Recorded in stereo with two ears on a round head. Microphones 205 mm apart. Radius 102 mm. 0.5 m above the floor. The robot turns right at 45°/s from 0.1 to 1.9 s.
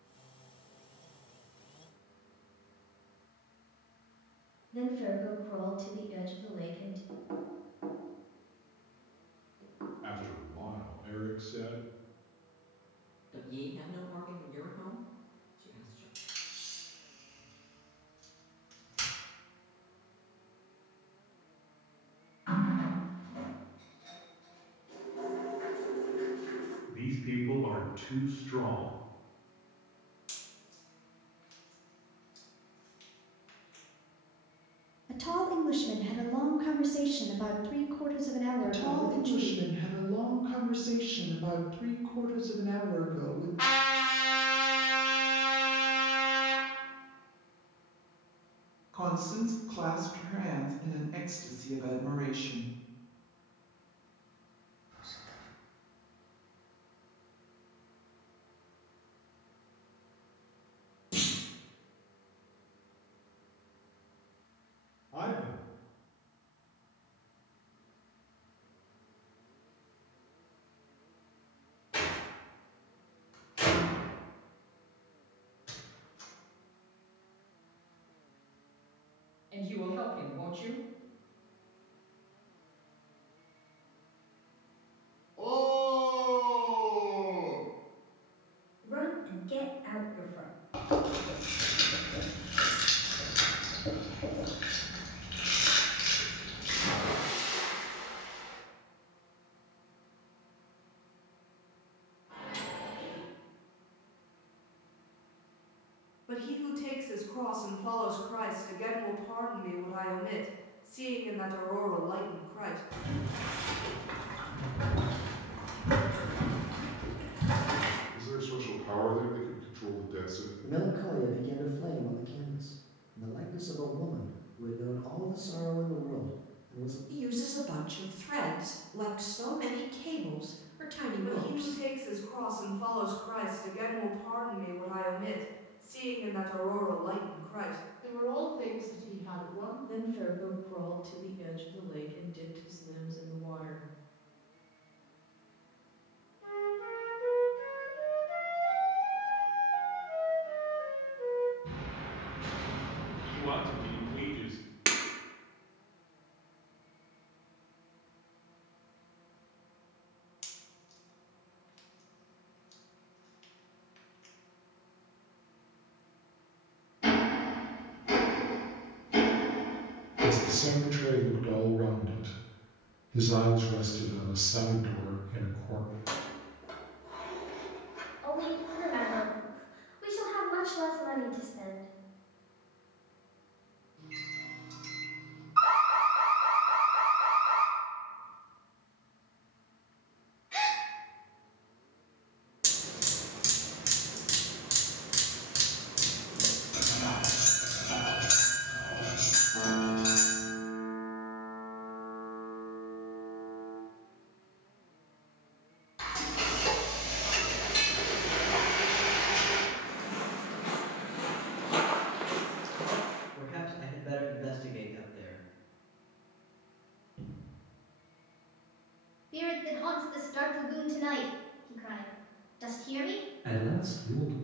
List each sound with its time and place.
4.7 s a woman speaking: 55° left (ahead or behind), 2.0 m
7.1 s knocking: 35° right (ahead or behind), 0.5 m
10.0 s a man speaking: 25° right (ahead or behind), 0.9 m
13.3 s a man speaking: 35° left (ahead or behind), 1.2 m
16.1 s tape being pulled: 25° right (ahead or behind), 1.6 m
22.5 s a running tap: 75° left (ahead or behind), 1.8 m
26.9 s a man speaking: 70° left (ahead or behind), 1.8 m
30.3 s a pop: 70° left (ahead or behind), 1.9 m
35.1 s a woman speaking: centre (ahead or behind), 0.7 m
38.6 s a woman speaking: 20° right (ahead or behind), 0.9 m
43.6 s a trumpet: 65° left (ahead or behind), 1.3 m
48.9 s a woman speaking: 20° right (ahead or behind), 0.9 m
54.9 s whispering: 45° right (ahead or behind), 1.1 m
61.1 s a clunk: 20° left (ahead or behind), 0.9 m
65.1 s a man speaking: 30° left (ahead or behind), 0.9 m
71.9 s a door slam: 20° left (ahead or behind), 1.0 m
75.7 s a squeak: 65° left (ahead or behind), 1.4 m
79.5 s a woman speaking: 50° right (ahead or behind), 1.4 m
85.4 s a shout: 15° left (ahead or behind), 0.8 m
88.8 s a woman speaking: 55° left (ahead or behind), 1.9 m
90.7 s chewing: 60° left (ahead or behind), 0.9 m
96.7 s a splash: 65° left (ahead or behind), 0.9 m
102.3 s a microwave: 65° left (ahead or behind), 2.0 m
106.3 s a woman speaking: 35° left (ahead or behind), 0.8 m
112.9 s boiling: 65° right (ahead or behind), 1.1 m
118.1 s a man speaking: 20° right (ahead or behind), 1.0 m
120.6 s a man speaking: 15° left (ahead or behind), 0.8 m
127.1 s a woman speaking: 35° right (ahead or behind), 0.9 m
131.2 s a woman speaking: 35° left (ahead or behind), 1.4 m
138.0 s a woman speaking: 50° left (ahead or behind), 1.5 m
139.9 s a woman speaking: 25° left (ahead or behind), 1.0 m
146.4 s a flute: 20° left (ahead or behind), 0.7 m
151.6 s an explosion: 25° right (ahead or behind), 1.2 m
153.3 s a man speaking: 20° left (ahead or behind), 0.9 m
154.9 s breaking glass: 35° right (ahead or behind), 0.6 m
160.4 s a pop: 30° left (ahead or behind), 0.6 m
167.0 s ticking: 45° left (ahead or behind), 1.3 m
170.2 s a man speaking: 55° right (ahead or behind), 1.4 m
175.9 s keys jangling: 15° left (ahead or behind), 0.8 m
178.2 s a woman speaking: 35° left (ahead or behind), 1.6 m
184.0 s a microwave: 45° right (ahead or behind), 1.1 m
185.6 s an alarm: 15° right (ahead or behind), 1.1 m
190.5 s a gasp: 5° left (ahead or behind), 0.8 m
192.6 s dripping: 10° right (ahead or behind), 0.7 m
196.7 s cutlery clinking: 55° left (ahead or behind), 1.2 m
199.5 s a piano: 25° left (ahead or behind), 0.8 m
206.0 s frying: 25° left (ahead or behind), 1.1 m
209.8 s footsteps: 65° left (ahead or behind), 1.2 m; by 213.2 s 25° right (ahead or behind), 0.9 m
213.3 s a man speaking: centre (ahead or behind), 1.3 m
217.2 s a cupboard door: 40° right (ahead or behind), 0.8 m
219.3 s a woman speaking: 20° left (ahead or behind), 0.9 m
223.4 s a man speaking: 45° right (ahead or behind), 1.5 m